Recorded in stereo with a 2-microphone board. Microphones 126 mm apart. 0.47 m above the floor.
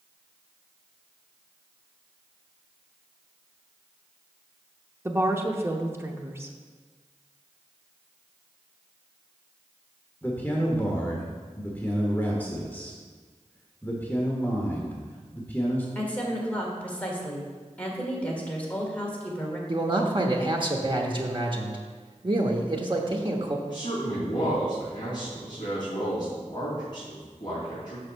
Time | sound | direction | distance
5.0 | a woman speaking | 20° right (ahead or behind) | 0.8 m
10.2 | a man speaking | 15° left (ahead or behind) | 1.3 m
15.9 | a woman speaking | 10° left (ahead or behind) | 1.8 m
19.7 | a man speaking | 40° right (ahead or behind) | 1.0 m
23.7 | a man speaking | 30° left (ahead or behind) | 4 m